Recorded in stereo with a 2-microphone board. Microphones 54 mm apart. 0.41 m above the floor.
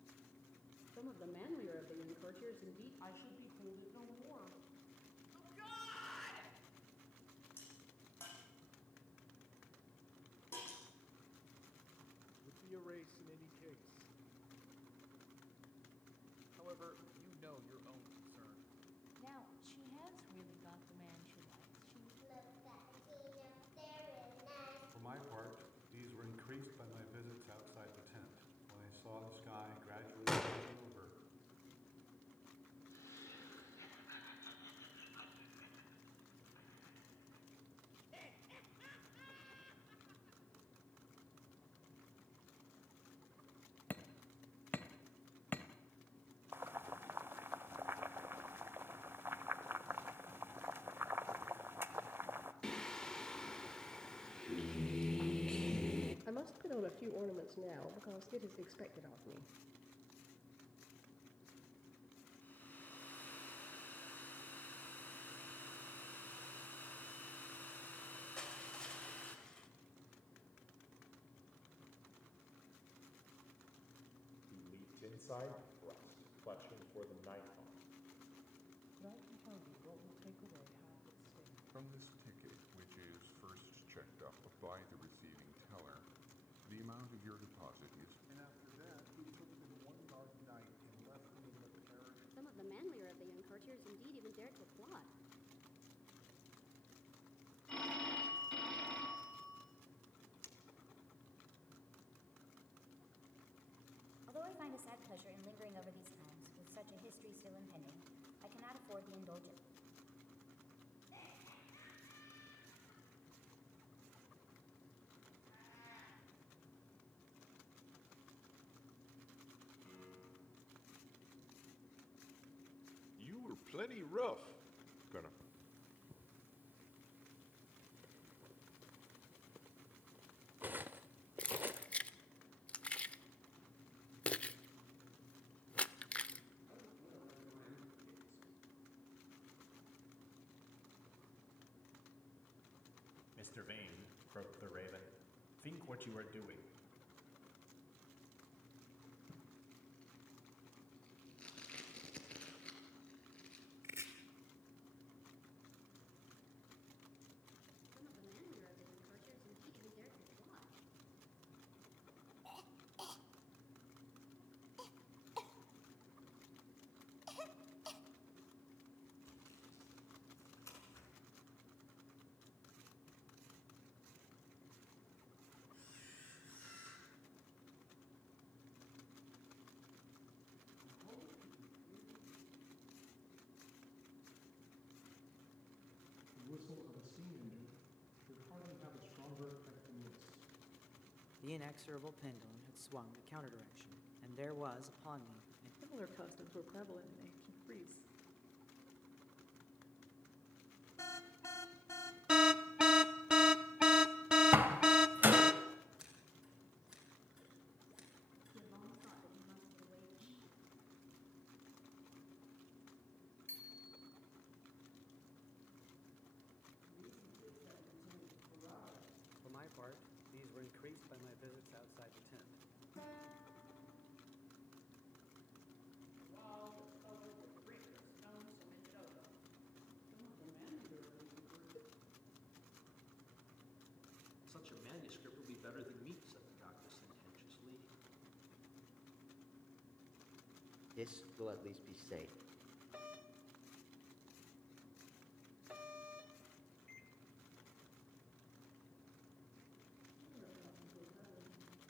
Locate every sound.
1.0 s a woman speaking: 35° left (ahead or behind), 1.9 m
3.0 s a woman speaking: 60° left (ahead or behind), 3.5 m
5.3 s a shout: 10° left (ahead or behind), 4 m
7.6 s a crack: 50° left (ahead or behind), 8.5 m
12.4 s a man speaking: 25° left (ahead or behind), 1.0 m
16.6 s a man speaking: 35° right (ahead or behind), 1.6 m
19.2 s a woman speaking: 10° left (ahead or behind), 2 m
22.2 s singing: 10° left (ahead or behind), 7.5 m
24.9 s a man speaking: 40° right (ahead or behind), 3 m
30.3 s a gunshot: 5° left (ahead or behind), 1.3 m
32.9 s laughter: 65° left (ahead or behind), 5 m
38.1 s laughter: 5° left (ahead or behind), 1.5 m
43.9 s hammering: 35° left (ahead or behind), 1.1 m
46.5 s boiling: 50° right (ahead or behind), 1.0 m
52.6 s singing: 15° left (ahead or behind), 1.1 m
56.2 s a woman speaking: 15° left (ahead or behind), 1.2 m
62.4 s a hair dryer: 35° left (ahead or behind), 3 m
68.4 s crushing: 15° left (ahead or behind), 1.9 m
74.5 s a man speaking: 50° left (ahead or behind), 2 m
79.0 s a woman speaking: centre (ahead or behind), 2 m
81.7 s a man speaking: 60° right (ahead or behind), 1.4 m
88.3 s a man speaking: 65° right (ahead or behind), 2.5 m
92.4 s a woman speaking: 30° left (ahead or behind), 0.9 m
97.7 s a phone ringing: 20° left (ahead or behind), 2.5 m
100.4 s breaking glass: 50° left (ahead or behind), 2 m
104.3 s a woman speaking: 45° right (ahead or behind), 2.5 m
111.1 s laughter: 75° left (ahead or behind), 3.5 m
115.5 s a cat meowing: 70° left (ahead or behind), 7 m
119.8 s a piano: 35° left (ahead or behind), 6 m
123.2 s a man speaking: 15° left (ahead or behind), 0.9 m
125.4 s cutlery clinking: 40° right (ahead or behind), 0.7 m
131.4 s keys jangling: 25° left (ahead or behind), 0.5 m
136.7 s a man speaking: 60° left (ahead or behind), 9.5 m
143.4 s a man speaking: 45° left (ahead or behind), 2 m
149.3 s tape being pulled: 20° left (ahead or behind), 3 m
153.8 s chopping: 60° right (ahead or behind), 3 m
157.9 s a woman speaking: 20° left (ahead or behind), 4.5 m
162.4 s a cough: 5° right (ahead or behind), 1.1 m
169.2 s sawing: 70° left (ahead or behind), 5 m
175.7 s a camera shutter: 25° left (ahead or behind), 10 m
180.8 s a man speaking: 70° left (ahead or behind), 4 m
186.4 s a man speaking: 10° right (ahead or behind), 4.5 m
191.4 s a man speaking: centre (ahead or behind), 0.7 m
195.8 s a woman speaking: 25° left (ahead or behind), 1.6 m
201.0 s an alarm: 70° left (ahead or behind), 1.7 m
202.3 s an alarm: 15° right (ahead or behind), 0.9 m
204.5 s a door slam: 40° right (ahead or behind), 1.8 m
206.0 s scissors: 15° right (ahead or behind), 6.5 m
208.5 s a woman speaking: 25° right (ahead or behind), 5 m
210.2 s whispering: 15° right (ahead or behind), 2 m
213.5 s a bicycle bell: 50° left (ahead or behind), 5.5 m
216.9 s a woman speaking: 80° left, 9 m
219.4 s a man speaking: 45° left (ahead or behind), 1.3 m
223.0 s a guitar: 65° left (ahead or behind), 5.5 m
226.2 s a woman speaking: 40° left (ahead or behind), 6 m
230.1 s a woman speaking: 50° left (ahead or behind), 9 m
231.8 s a cowbell: 55° left (ahead or behind), 1.3 m
234.5 s a man speaking: 15° left (ahead or behind), 3.5 m
241.0 s a man speaking: 20° right (ahead or behind), 1.4 m
242.9 s a doorbell: 30° right (ahead or behind), 2 m
246.9 s a microwave: 25° left (ahead or behind), 2.5 m
250.2 s a woman speaking: centre (ahead or behind), 7 m